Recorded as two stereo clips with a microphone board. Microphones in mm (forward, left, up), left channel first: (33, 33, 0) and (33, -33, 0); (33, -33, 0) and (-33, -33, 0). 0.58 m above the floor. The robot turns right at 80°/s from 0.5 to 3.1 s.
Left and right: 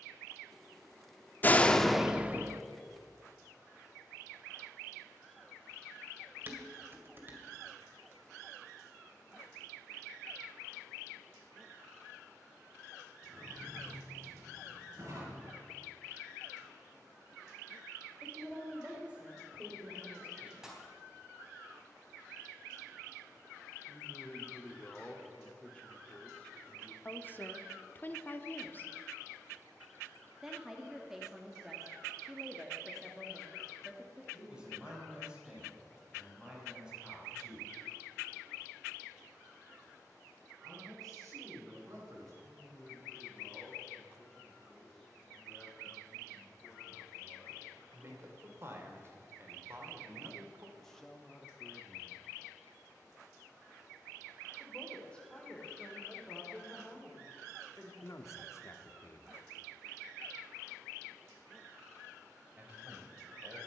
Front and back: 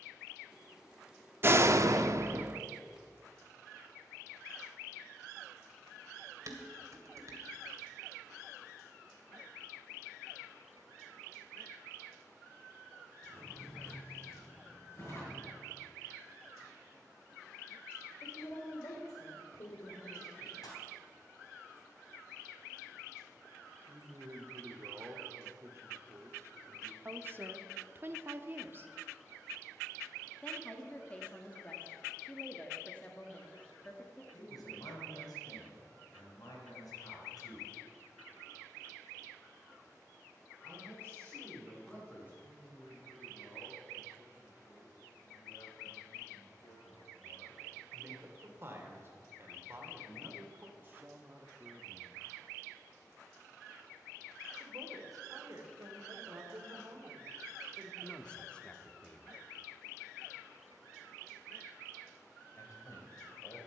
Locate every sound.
1.4 s a door slam: 140° left, 0.5 m; by 2.6 s 125° right, 0.5 m
6.5 s dishes clattering: 145° right, 1.9 m
13.2 s a drawer: 55° right, 6 m
18.2 s a woman speaking: 20° right, 1.7 m
20.6 s a pop: 10° right, 3.5 m
23.9 s a man speaking: 155° left, 1.9 m
27.0 s a woman speaking: 135° left, 1.0 m
30.4 s a woman speaking: 20° right, 1.2 m
34.3 s a man speaking: 15° right, 4.5 m
40.6 s a man speaking: 65° right, 6 m
42.4 s a man speaking: 10° left, 3.5 m
47.9 s a man speaking: 135° right, 2.5 m
50.8 s a man speaking: 165° left, 0.7 m
54.6 s a woman speaking: 160° left, 2.5 m
58.0 s a man speaking: 70° left, 0.9 m
62.6 s a man speaking: 35° right, 3.5 m